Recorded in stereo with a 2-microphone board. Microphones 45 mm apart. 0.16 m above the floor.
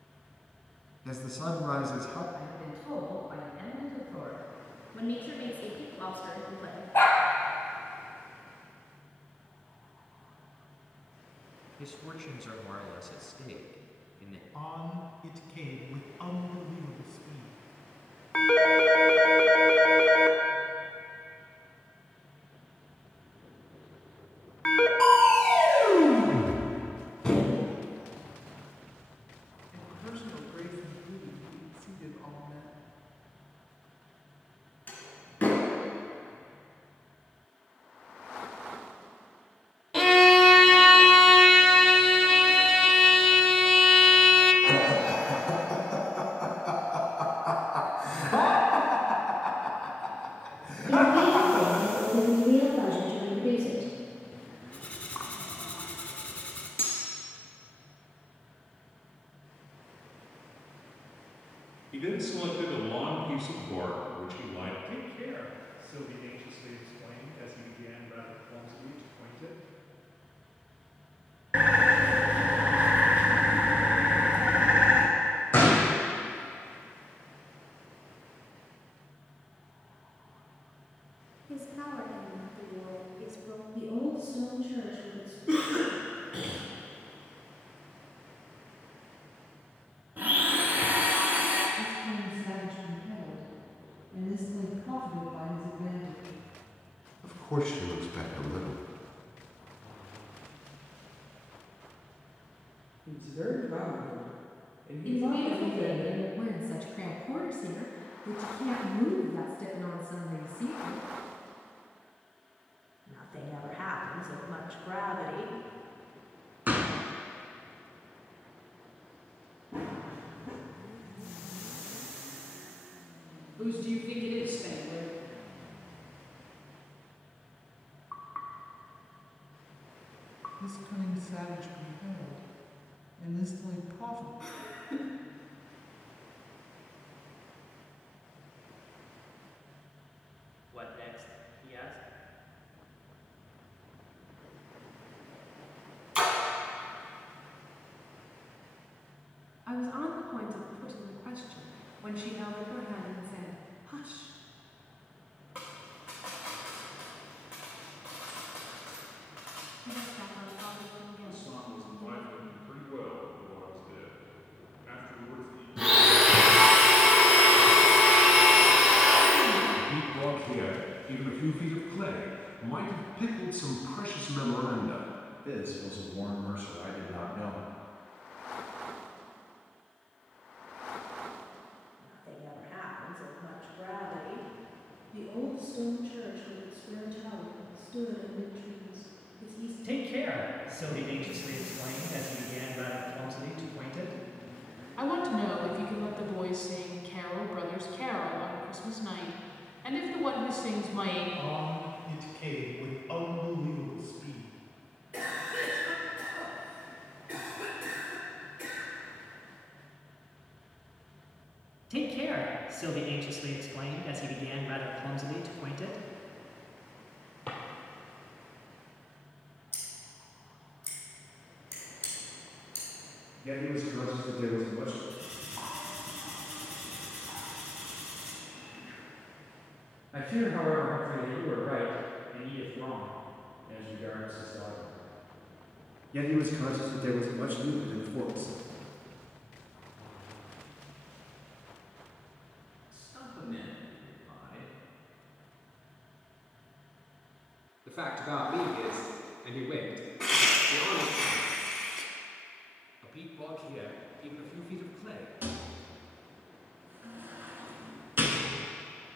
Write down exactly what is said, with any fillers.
As the sun rises hot, I've been told by an eminent authority, when nature makes a pink lobster in play. His fortunes are more or less at stake. In the on it came with unbelievable speed. He then selected a long piece of bark, which he liked. Take care, Sylvie anxiously explained as he began rather clumsily to point it. His power in the world is broken. The old stone church with its Of course she'll expect a little. It's very valuable. It's beautiful thing that we're in such cramped quarters here that you can't move without stepping on something see-through. Nothing ever happens with much gravity. Whose do you think it is, Spangler? This cunning savage compelled, and this like prophet. What next? He asked. I was on the point of putting the question when she held up her hand and said, "Hush." Might have pickled some precious memoranda. This was a Warren Mercer I did not know. Nothing ever happens with much gravity. The old stone church with its square tower stood amid trees. Its east Take care, Sylvie anxiously explained as he began rather clumsily to point it. I want to know if you can let the boys sing Carol Brothers Carol on Christmas night, and if the one who sings might... Um, It came with unbelievable speed. Take care, Sylvie anxiously exclaimed as he began rather clumsily to point it. Yet he was conscious that there was much. I fear, however, Humphrey, that you were right, and Edith wrong, as regards his daughter. Yet he was conscious that there was much movement in the forest. Stop a minute, he replied. The fact about me is, and he winked, the honest a big bog here, even a few feet of clay.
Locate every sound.
1.1 s a man speaking: centre (ahead or behind), 1.2 m
2.4 s a man speaking: 25° right (ahead or behind), 1.6 m
4.9 s a woman speaking: 40° left (ahead or behind), 1.4 m
6.9 s a dog barking: 55° left (ahead or behind), 1.3 m
11.8 s a man speaking: centre (ahead or behind), 1.3 m
14.5 s a man speaking: 10° left (ahead or behind), 1.1 m
18.3 s a phone ringing: 20° left (ahead or behind), 0.6 m
25.0 s crushing: 15° left (ahead or behind), 0.8 m
29.7 s a woman speaking: 15° left (ahead or behind), 1.0 m
34.9 s a door slam: 35° left (ahead or behind), 1.8 m
39.9 s a violin: 5° right (ahead or behind), 0.7 m
44.6 s laughter: 15° left (ahead or behind), 1.3 m
50.9 s a woman speaking: 35° right (ahead or behind), 2.5 m
54.7 s cutlery clinking: 30° left (ahead or behind), 0.8 m
56.8 s cutlery clinking: 45° left (ahead or behind), 1.6 m
61.9 s a man speaking: 5° left (ahead or behind), 1.9 m
64.8 s a man speaking: 30° right (ahead or behind), 2 m
71.5 s a bird: 30° right (ahead or behind), 0.8 m
75.5 s a gunshot: 40° left (ahead or behind), 1.8 m
81.5 s a woman speaking: 5° right (ahead or behind), 1.5 m
83.7 s a woman speaking: 25° right (ahead or behind), 2.0 m
85.5 s a cough: 20° right (ahead or behind), 1.5 m
90.2 s a blender: 45° right (ahead or behind), 1.0 m
91.8 s a woman speaking: 30° right (ahead or behind), 2.5 m
97.2 s a man speaking: 15° left (ahead or behind), 1.1 m
103.1 s a woman speaking: 50° right (ahead or behind), 3 m
105.0 s a woman speaking: 35° left (ahead or behind), 2.0 m
106.4 s a woman speaking: 25° left (ahead or behind), 1.6 m
113.1 s a woman speaking: 20° right (ahead or behind), 1.3 m
116.7 s a gunshot: 40° right (ahead or behind), 0.6 m
119.7 s running footsteps: 40° right (ahead or behind), 1.5 m
123.6 s a woman speaking: 40° right (ahead or behind), 1.4 m
128.1 s knocking: 10° left (ahead or behind), 0.8 m
130.6 s a woman speaking: 5° right (ahead or behind), 1.1 m
134.4 s laughter: 10° left (ahead or behind), 1.1 m
140.7 s a man speaking: 5° left (ahead or behind), 1.2 m
146.2 s a splash: 30° right (ahead or behind), 1.8 m
149.7 s a woman speaking: 30° right (ahead or behind), 1.2 m
155.6 s a dropped coin: 20° right (ahead or behind), 2 m
159.8 s a woman speaking: 5° right (ahead or behind), 1.4 m
161.2 s a man speaking: 20° left (ahead or behind), 2.5 m
165.8 s a blender: 25° right (ahead or behind), 2.5 m
169.8 s a man speaking: 30° left (ahead or behind), 1.4 m
175.4 s a man speaking: 50° right (ahead or behind), 2.5 m
182.0 s a woman speaking: 45° right (ahead or behind), 3 m
185.1 s a woman speaking: 30° right (ahead or behind), 3 m
189.8 s a man speaking: 35° right (ahead or behind), 2.5 m
195.0 s a woman speaking: 15° left (ahead or behind), 1.1 m
201.3 s a man speaking: 25° left (ahead or behind), 3 m
205.1 s a cough: 50° right (ahead or behind), 3 m
211.9 s a man speaking: 10° right (ahead or behind), 1.4 m
217.5 s a drawer: 25° left (ahead or behind), 1.9 m
219.7 s scissors: 40° left (ahead or behind), 3 m
223.4 s a man speaking: 20° right (ahead or behind), 2.5 m
225.1 s cutlery clinking: 35° right (ahead or behind), 2 m
230.1 s a man speaking: 35° right (ahead or behind), 1.9 m
236.1 s a man speaking: 50° right (ahead or behind), 1.5 m
242.9 s a man speaking: 25° right (ahead or behind), 1.4 m
247.9 s a man speaking: 30° right (ahead or behind), 1.1 m
250.2 s laughter: centre (ahead or behind), 1.0 m
253.0 s a man speaking: 10° right (ahead or behind), 1.9 m
255.4 s a rattle: 50° right (ahead or behind), 0.7 m